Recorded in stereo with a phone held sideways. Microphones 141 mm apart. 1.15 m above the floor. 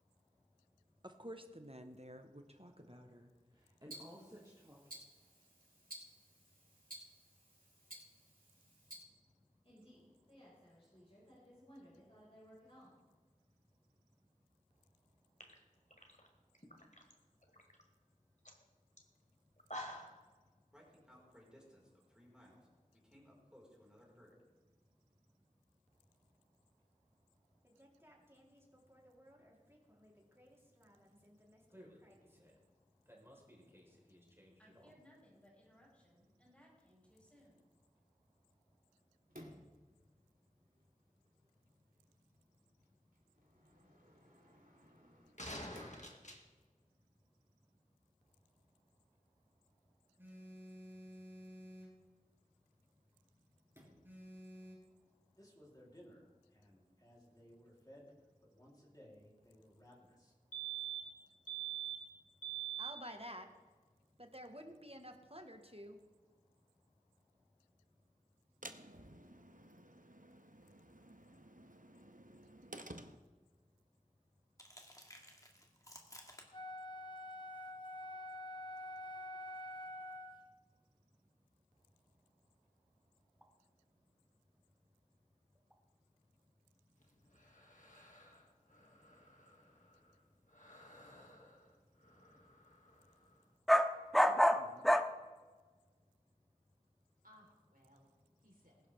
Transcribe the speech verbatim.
Of course the man there would talk about her, and all such talk. Indeed, they had so much leisure that it is wonder they thought of their work at all. Striking out for a distance of three miles, we came up close to another herd. The decked-out dandies before the world are frequently the greatest slalloms in domestic Clearly, privacy. He said. That must be the case if he has changed at all. I feared nothing but interruption, and that came too soon. This was their dinner, and as they were fed but once a day, they were ravenous. I'll buy that, but there wouldn't be enough plunder to.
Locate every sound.
1.0 s a woman speaking: 30° right (ahead or behind), 1.1 m; by 4.9 s 20° right (ahead or behind), 2.5 m
3.9 s ticking: 85° right, 5 m
9.6 s a woman speaking: 45° left (ahead or behind), 5 m
15.4 s a gasp: 60° left (ahead or behind), 1.7 m
20.7 s a man speaking: 5° right (ahead or behind), 4.5 m
27.6 s a woman speaking: 20° right (ahead or behind), 3 m
31.7 s a man speaking: 15° right (ahead or behind), 4 m
34.6 s a woman speaking: 10° left (ahead or behind), 6.5 m
39.3 s a sliding door: 85° right, 2.5 m
45.4 s a gunshot: 55° left (ahead or behind), 1.8 m
50.2 s a phone buzzing: 15° right (ahead or behind), 5 m
53.8 s a sliding door: 15° right (ahead or behind), 3.5 m
55.4 s a man speaking: 25° left (ahead or behind), 3 m
60.5 s a fire alarm: 60° left (ahead or behind), 1.8 m
62.8 s a woman speaking: 45° right (ahead or behind), 1.2 m
68.6 s a door slam: 70° right (ahead or behind), 0.8 m
74.6 s crushing: 25° left (ahead or behind), 1.7 m
76.5 s a flute: 35° left (ahead or behind), 0.9 m
83.4 s a pop: 10° right (ahead or behind), 1.5 m
87.0 s breathing: 60° left (ahead or behind), 1.8 m
93.7 s a dog barking: centre (ahead or behind), 0.6 m
97.2 s a woman speaking: 85° right, 3.5 m